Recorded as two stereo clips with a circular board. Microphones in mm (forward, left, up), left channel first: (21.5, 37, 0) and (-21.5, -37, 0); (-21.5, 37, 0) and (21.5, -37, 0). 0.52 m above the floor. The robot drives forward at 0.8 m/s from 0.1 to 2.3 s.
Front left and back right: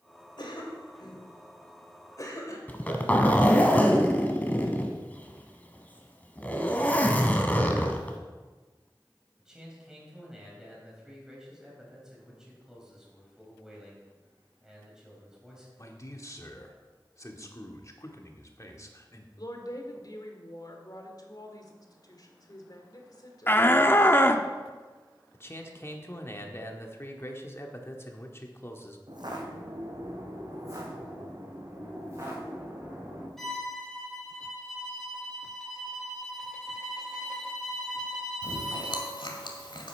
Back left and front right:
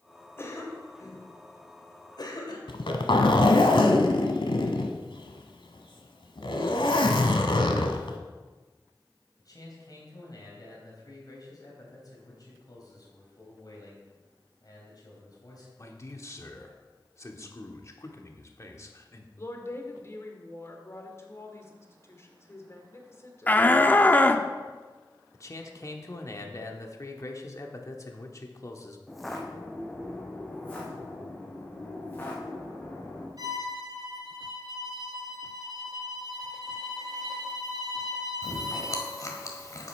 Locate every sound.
0.4 s a cough: 65° left, 2.5 m; by 2.6 s 105° left, 2.5 m
2.7 s a zipper: 130° left, 1.2 m
9.4 s a man speaking: 160° left, 3.5 m
15.8 s a man speaking: 90° left, 1.2 m
19.4 s a woman speaking: 75° left, 1.6 m
23.5 s a shout: 80° left, 0.7 m
25.3 s a man speaking: 100° left, 1.1 m
29.1 s footsteps: 145° right, 1.7 m; by 33.3 s 175° right, 4.5 m
33.4 s a violin: 25° right, 2 m
38.4 s chewing: 75° left, 1.6 m